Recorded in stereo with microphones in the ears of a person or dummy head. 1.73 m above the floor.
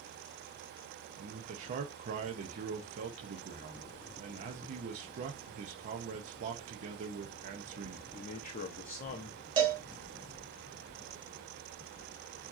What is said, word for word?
And with a sharp cry the hero fell to the ground, and as he was struck, his comrades flocked together with answering the nature of the sun.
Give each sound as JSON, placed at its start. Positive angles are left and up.
{"t": 1.2, "sound": "a man speaking", "side_deg": -40, "distance_m": 0.6}
{"t": 8.1, "sound": "a man speaking", "side_deg": 40, "distance_m": 0.5}
{"t": 9.6, "sound": "a cowbell", "side_deg": -30, "distance_m": 1.2}